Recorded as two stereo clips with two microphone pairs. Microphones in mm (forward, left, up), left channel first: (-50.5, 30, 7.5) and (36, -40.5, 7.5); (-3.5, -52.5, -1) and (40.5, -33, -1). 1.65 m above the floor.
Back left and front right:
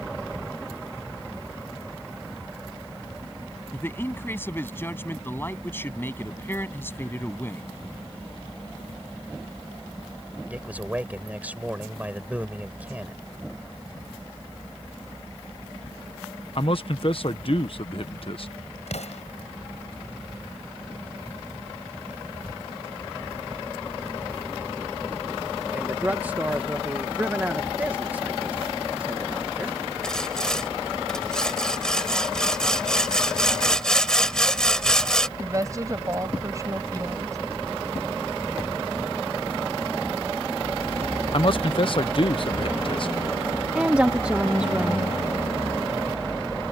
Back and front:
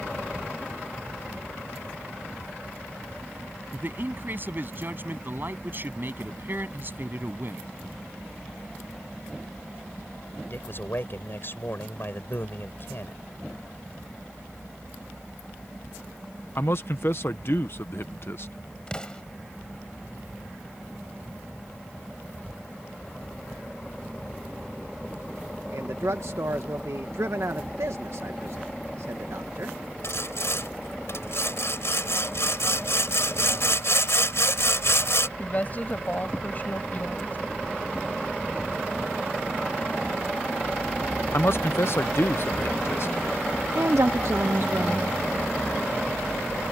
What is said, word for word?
With the increase of his judgment, the light which should make it apparent has faded away. Dick was awakened next morning by the booming of cannon. I must confess I do, said the hypnotist. And the drugstores will be driven out of business, I think, said the doctor. Divested of all personal feelings. I must confess I do, said the hypnotist. And Uncle John was wrong.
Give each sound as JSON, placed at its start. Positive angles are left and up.
{"t": 3.7, "sound": "a man speaking", "azimuth_deg": 70}
{"t": 10.5, "sound": "a man speaking", "azimuth_deg": -115}
{"t": 16.6, "sound": "a man speaking", "azimuth_deg": 175}
{"t": 18.9, "sound": "an explosion", "azimuth_deg": 135}
{"t": 25.7, "sound": "a man speaking", "azimuth_deg": 35}
{"t": 30.0, "sound": "sawing", "azimuth_deg": -135}
{"t": 35.4, "sound": "a woman speaking", "azimuth_deg": -100}
{"t": 41.3, "sound": "a man speaking", "azimuth_deg": 175}
{"t": 43.8, "sound": "a woman speaking", "azimuth_deg": 40}